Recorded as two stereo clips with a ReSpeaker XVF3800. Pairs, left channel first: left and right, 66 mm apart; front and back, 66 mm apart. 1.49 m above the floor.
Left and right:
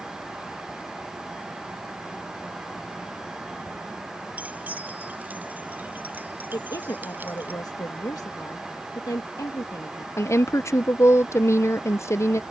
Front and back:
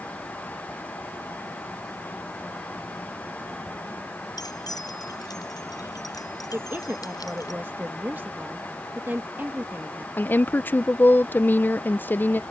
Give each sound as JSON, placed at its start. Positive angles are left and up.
{"t": 4.4, "sound": "keys jangling", "azimuth_deg": -20}
{"t": 6.5, "sound": "a woman speaking", "azimuth_deg": 120}
{"t": 10.2, "sound": "a woman speaking", "azimuth_deg": 55}